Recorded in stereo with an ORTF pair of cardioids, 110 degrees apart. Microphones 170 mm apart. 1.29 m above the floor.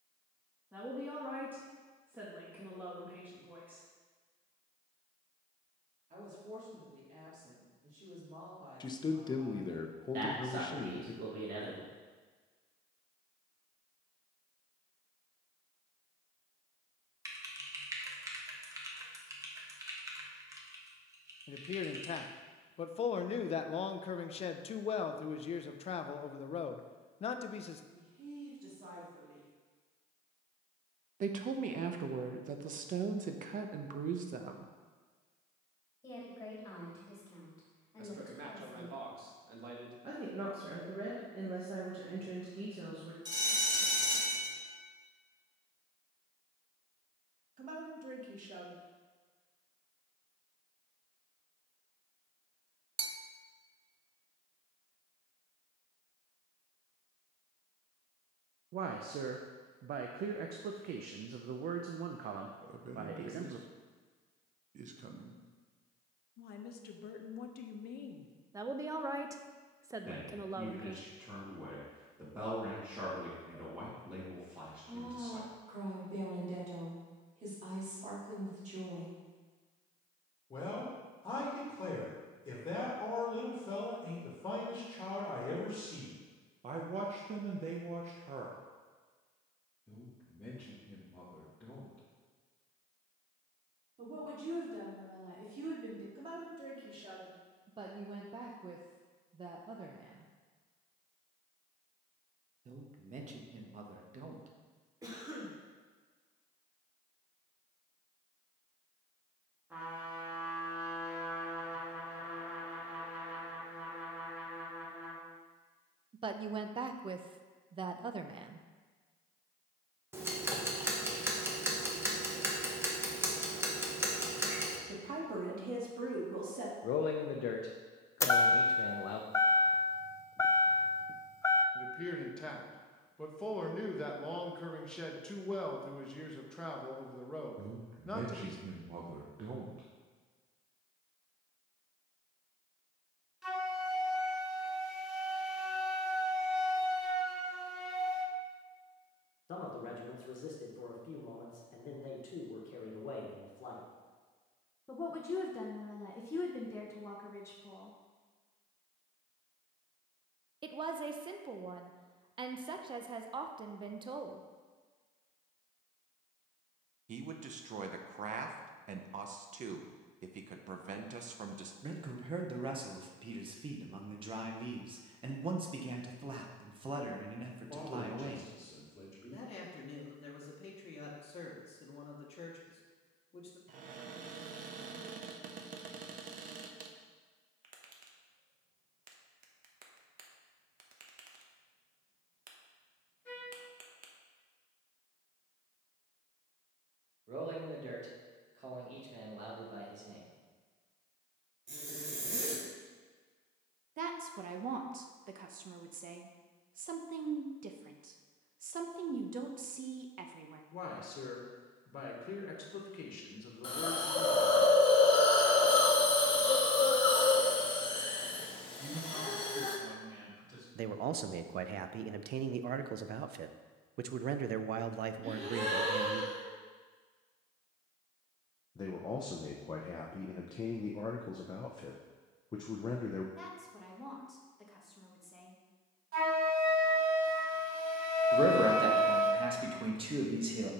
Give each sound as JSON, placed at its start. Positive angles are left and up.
{"t": 0.7, "sound": "a woman speaking", "azimuth_deg": -10, "distance_m": 2.5}
{"t": 6.1, "sound": "a woman speaking", "azimuth_deg": -50, "distance_m": 2.5}
{"t": 8.8, "sound": "a man speaking", "azimuth_deg": 25, "distance_m": 0.8}
{"t": 10.1, "sound": "a man speaking", "azimuth_deg": -55, "distance_m": 1.6}
{"t": 17.2, "sound": "typing on a keyboard", "azimuth_deg": -20, "distance_m": 1.2}
{"t": 21.5, "sound": "a man speaking", "azimuth_deg": 40, "distance_m": 0.6}
{"t": 27.9, "sound": "a woman speaking", "azimuth_deg": -60, "distance_m": 2.5}
{"t": 31.2, "sound": "a woman speaking", "azimuth_deg": -55, "distance_m": 0.8}
{"t": 36.0, "sound": "a woman speaking", "azimuth_deg": 20, "distance_m": 3.0}
{"t": 38.0, "sound": "a man speaking", "azimuth_deg": -60, "distance_m": 1.6}
{"t": 40.0, "sound": "a woman speaking", "azimuth_deg": -35, "distance_m": 1.4}
{"t": 43.2, "sound": "a bell", "azimuth_deg": -25, "distance_m": 2.0}
{"t": 47.6, "sound": "a woman speaking", "azimuth_deg": -50, "distance_m": 1.5}
{"t": 53.0, "sound": "a bell", "azimuth_deg": -30, "distance_m": 0.5}
{"t": 58.7, "sound": "a man speaking", "azimuth_deg": -65, "distance_m": 0.6}
{"t": 62.6, "sound": "a man speaking", "azimuth_deg": -50, "distance_m": 0.9}
{"t": 66.4, "sound": "a woman speaking", "azimuth_deg": 70, "distance_m": 0.8}
{"t": 68.5, "sound": "a woman speaking", "azimuth_deg": -20, "distance_m": 0.7}
{"t": 70.0, "sound": "a man speaking", "azimuth_deg": -15, "distance_m": 2.5}
{"t": 74.8, "sound": "a woman speaking", "azimuth_deg": -45, "distance_m": 2.5}
{"t": 80.5, "sound": "a man speaking", "azimuth_deg": 30, "distance_m": 2.0}
{"t": 86.6, "sound": "a man speaking", "azimuth_deg": -40, "distance_m": 0.8}
{"t": 89.9, "sound": "a man speaking", "azimuth_deg": 10, "distance_m": 1.7}
{"t": 94.0, "sound": "a woman speaking", "azimuth_deg": -55, "distance_m": 3.0}
{"t": 96.2, "sound": "a woman speaking", "azimuth_deg": -35, "distance_m": 3.0}
{"t": 97.7, "sound": "a woman speaking", "azimuth_deg": -30, "distance_m": 0.7}
{"t": 102.7, "sound": "a man speaking", "azimuth_deg": -45, "distance_m": 1.2}
{"t": 105.0, "sound": "a cough", "azimuth_deg": -20, "distance_m": 2.0}
{"t": 109.7, "sound": "a trumpet", "azimuth_deg": -10, "distance_m": 1.9}
{"t": 116.1, "sound": "a woman speaking", "azimuth_deg": -30, "distance_m": 0.6}
{"t": 120.1, "sound": "ticking", "azimuth_deg": -15, "distance_m": 1.2}
{"t": 124.9, "sound": "a woman speaking", "azimuth_deg": -60, "distance_m": 1.9}
{"t": 126.8, "sound": "a man speaking", "azimuth_deg": 70, "distance_m": 0.7}
{"t": 128.2, "sound": "a chime", "azimuth_deg": 15, "distance_m": 0.5}
{"t": 131.8, "sound": "a man speaking", "azimuth_deg": 5, "distance_m": 1.3}
{"t": 137.6, "sound": "a man speaking", "azimuth_deg": -50, "distance_m": 0.9}
{"t": 143.4, "sound": "a flute", "azimuth_deg": -5, "distance_m": 1.1}
{"t": 149.5, "sound": "a man speaking", "azimuth_deg": 55, "distance_m": 1.3}
{"t": 154.9, "sound": "a woman speaking", "azimuth_deg": 15, "distance_m": 0.9}
{"t": 160.6, "sound": "a woman speaking", "azimuth_deg": -30, "distance_m": 0.6}
{"t": 167.1, "sound": "a man speaking", "azimuth_deg": -50, "distance_m": 0.8}
{"t": 171.8, "sound": "a man speaking", "azimuth_deg": -30, "distance_m": 1.0}
{"t": 177.7, "sound": "a man speaking", "azimuth_deg": 20, "distance_m": 2.5}
{"t": 179.3, "sound": "a man speaking", "azimuth_deg": 40, "distance_m": 1.2}
{"t": 183.7, "sound": "a cupboard door", "azimuth_deg": -55, "distance_m": 0.8}
{"t": 187.6, "sound": "tapping", "azimuth_deg": -55, "distance_m": 1.0}
{"t": 193.2, "sound": "a trumpet", "azimuth_deg": 10, "distance_m": 2.5}
{"t": 197.3, "sound": "a man speaking", "azimuth_deg": -45, "distance_m": 2.0}
{"t": 201.7, "sound": "a zipper", "azimuth_deg": -45, "distance_m": 2.5}
{"t": 204.0, "sound": "a woman speaking", "azimuth_deg": -55, "distance_m": 0.8}
{"t": 210.7, "sound": "a man speaking", "azimuth_deg": 60, "distance_m": 1.2}
{"t": 213.6, "sound": "a hiss", "azimuth_deg": 30, "distance_m": 1.2}
{"t": 218.8, "sound": "a man speaking", "azimuth_deg": -20, "distance_m": 3.0}
{"t": 220.8, "sound": "a man speaking", "azimuth_deg": -65, "distance_m": 0.5}
{"t": 225.2, "sound": "a gasp", "azimuth_deg": -40, "distance_m": 1.4}
{"t": 228.8, "sound": "a man speaking", "azimuth_deg": 25, "distance_m": 0.7}
{"t": 233.3, "sound": "a woman speaking", "azimuth_deg": 0, "distance_m": 1.9}
{"t": 236.1, "sound": "a flute", "azimuth_deg": -60, "distance_m": 2.0}
{"t": 238.3, "sound": "a man speaking", "azimuth_deg": -30, "distance_m": 1.4}